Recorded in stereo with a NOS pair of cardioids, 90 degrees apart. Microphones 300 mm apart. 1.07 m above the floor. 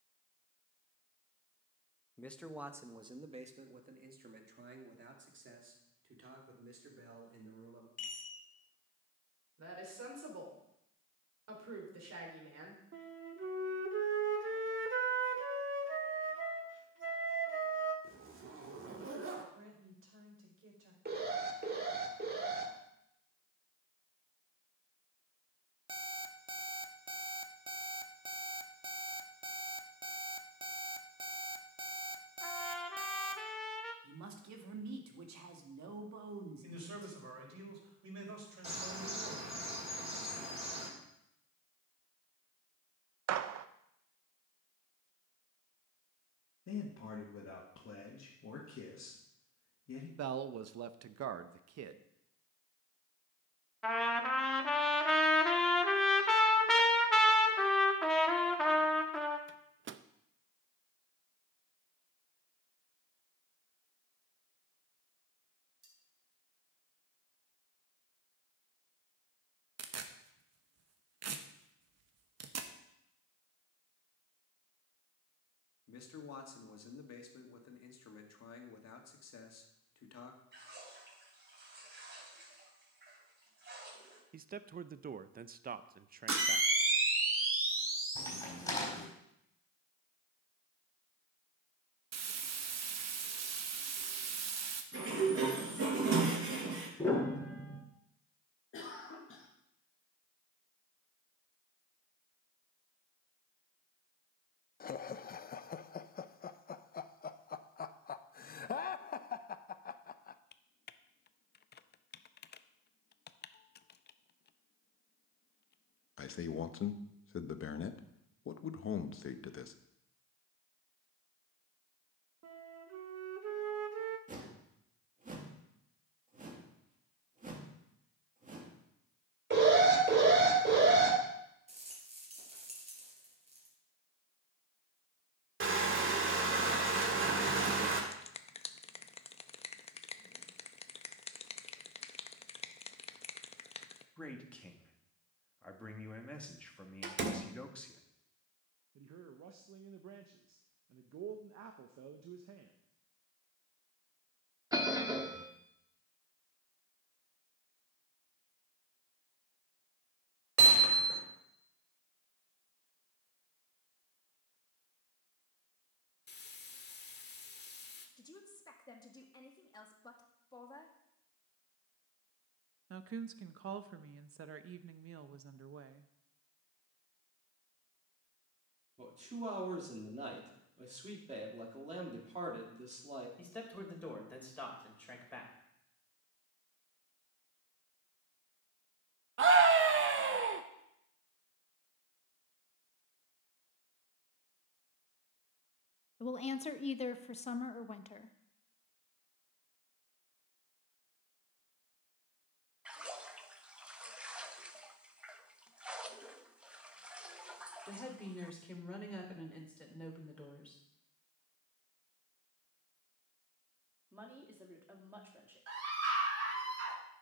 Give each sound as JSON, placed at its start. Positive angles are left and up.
{"t": 2.2, "sound": "a man speaking", "azimuth_deg": 10, "distance_m": 0.9}
{"t": 8.0, "sound": "a chime", "azimuth_deg": 25, "distance_m": 1.3}
{"t": 9.6, "sound": "a woman speaking", "azimuth_deg": -55, "distance_m": 3.5}
{"t": 12.9, "sound": "a flute", "azimuth_deg": -40, "distance_m": 1.6}
{"t": 18.0, "sound": "a zipper", "azimuth_deg": -45, "distance_m": 2.0}
{"t": 19.5, "sound": "a woman speaking", "azimuth_deg": -45, "distance_m": 5.0}
{"t": 21.1, "sound": "an alarm", "azimuth_deg": -30, "distance_m": 2.0}
{"t": 25.9, "sound": "an alarm clock", "azimuth_deg": -20, "distance_m": 1.0}
{"t": 32.4, "sound": "a trumpet", "azimuth_deg": 0, "distance_m": 1.1}
{"t": 34.0, "sound": "a man speaking", "azimuth_deg": -65, "distance_m": 1.9}
{"t": 36.6, "sound": "a man speaking", "azimuth_deg": -55, "distance_m": 5.0}
{"t": 38.6, "sound": "a bird", "azimuth_deg": -20, "distance_m": 4.0}
{"t": 43.3, "sound": "a gunshot", "azimuth_deg": -65, "distance_m": 0.6}
{"t": 46.7, "sound": "a man speaking", "azimuth_deg": 50, "distance_m": 2.0}
{"t": 50.2, "sound": "a man speaking", "azimuth_deg": -60, "distance_m": 0.7}
{"t": 53.8, "sound": "a trumpet", "azimuth_deg": 0, "distance_m": 1.5}
{"t": 59.5, "sound": "a microwave", "azimuth_deg": -40, "distance_m": 0.5}
{"t": 65.8, "sound": "cutlery clinking", "azimuth_deg": -50, "distance_m": 4.0}
{"t": 69.8, "sound": "tearing paper", "azimuth_deg": -55, "distance_m": 1.1}
{"t": 75.9, "sound": "a man speaking", "azimuth_deg": 60, "distance_m": 1.9}
{"t": 80.5, "sound": "a splash", "azimuth_deg": -40, "distance_m": 4.0}
{"t": 84.3, "sound": "a man speaking", "azimuth_deg": -30, "distance_m": 0.5}
{"t": 86.3, "sound": "a camera shutter", "azimuth_deg": -45, "distance_m": 2.5}
{"t": 88.2, "sound": "a crack", "azimuth_deg": 10, "distance_m": 4.5}
{"t": 92.1, "sound": "frying", "azimuth_deg": -60, "distance_m": 1.2}
{"t": 94.9, "sound": "a sliding door", "azimuth_deg": -50, "distance_m": 4.5}
{"t": 97.0, "sound": "a piano", "azimuth_deg": 10, "distance_m": 3.5}
{"t": 98.7, "sound": "a cough", "azimuth_deg": 45, "distance_m": 1.5}
{"t": 104.8, "sound": "laughter", "azimuth_deg": 30, "distance_m": 0.6}
{"t": 110.5, "sound": "typing on a keyboard", "azimuth_deg": 35, "distance_m": 0.5}
{"t": 116.2, "sound": "a man speaking", "azimuth_deg": 45, "distance_m": 1.0}
{"t": 122.4, "sound": "a flute", "azimuth_deg": -60, "distance_m": 1.3}
{"t": 124.3, "sound": "a whoosh", "azimuth_deg": -25, "distance_m": 2.0}
{"t": 129.5, "sound": "an alarm", "azimuth_deg": -40, "distance_m": 4.5}
{"t": 131.7, "sound": "a rattle", "azimuth_deg": -20, "distance_m": 3.0}
{"t": 135.6, "sound": "crushing", "azimuth_deg": -40, "distance_m": 2.0}
{"t": 138.1, "sound": "a finger snap", "azimuth_deg": 20, "distance_m": 0.6}
{"t": 144.2, "sound": "a man speaking", "azimuth_deg": 5, "distance_m": 1.7}
{"t": 147.0, "sound": "a door slam", "azimuth_deg": -40, "distance_m": 1.6}
{"t": 148.9, "sound": "a man speaking", "azimuth_deg": -65, "distance_m": 0.9}
{"t": 154.7, "sound": "a bell", "azimuth_deg": -10, "distance_m": 1.6}
{"t": 160.6, "sound": "hammering", "azimuth_deg": -55, "distance_m": 5.0}
{"t": 166.3, "sound": "frying", "azimuth_deg": 35, "distance_m": 1.5}
{"t": 168.2, "sound": "a woman speaking", "azimuth_deg": 15, "distance_m": 1.8}
{"t": 172.9, "sound": "a woman speaking", "azimuth_deg": -50, "distance_m": 0.8}
{"t": 179.0, "sound": "a man speaking", "azimuth_deg": -25, "distance_m": 2.5}
{"t": 183.4, "sound": "a man speaking", "azimuth_deg": 5, "distance_m": 4.0}
{"t": 189.4, "sound": "a scream", "azimuth_deg": -40, "distance_m": 0.8}
{"t": 196.2, "sound": "a woman speaking", "azimuth_deg": 20, "distance_m": 0.7}
{"t": 202.8, "sound": "a splash", "azimuth_deg": -5, "distance_m": 0.7}
{"t": 207.9, "sound": "a woman speaking", "azimuth_deg": 5, "distance_m": 3.0}
{"t": 214.1, "sound": "a woman speaking", "azimuth_deg": -5, "distance_m": 2.5}
{"t": 215.7, "sound": "a scream", "azimuth_deg": -60, "distance_m": 3.0}